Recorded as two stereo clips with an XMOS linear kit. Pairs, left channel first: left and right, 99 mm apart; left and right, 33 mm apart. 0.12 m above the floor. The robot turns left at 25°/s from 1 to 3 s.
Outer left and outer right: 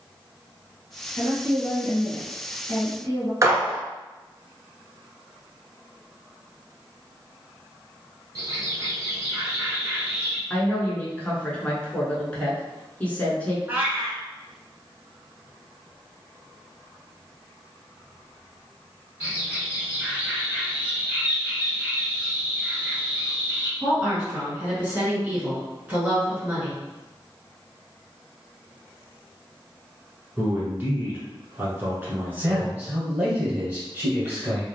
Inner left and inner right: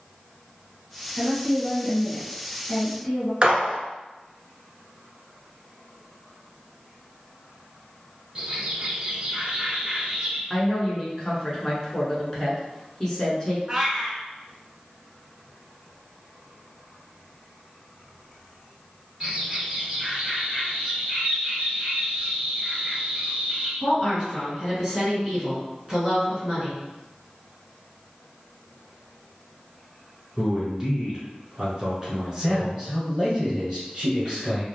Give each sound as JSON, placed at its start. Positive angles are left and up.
{"t": 1.2, "sound": "a woman speaking", "azimuth_deg": 130, "distance_m": 1.4}
{"t": 3.4, "sound": "a gunshot", "side_deg": -35, "distance_m": 0.7}
{"t": 8.3, "sound": "a bird", "side_deg": -35, "distance_m": 0.8}
{"t": 10.5, "sound": "a woman speaking", "side_deg": 15, "distance_m": 1.2}
{"t": 13.7, "sound": "a cat meowing", "side_deg": -20, "distance_m": 0.7}
{"t": 19.2, "sound": "a bird", "side_deg": -20, "distance_m": 1.6}
{"t": 23.8, "sound": "a woman speaking", "side_deg": -20, "distance_m": 1.6}
{"t": 30.4, "sound": "a man speaking", "side_deg": -20, "distance_m": 1.1}
{"t": 32.4, "sound": "a man speaking", "side_deg": -25, "distance_m": 1.6}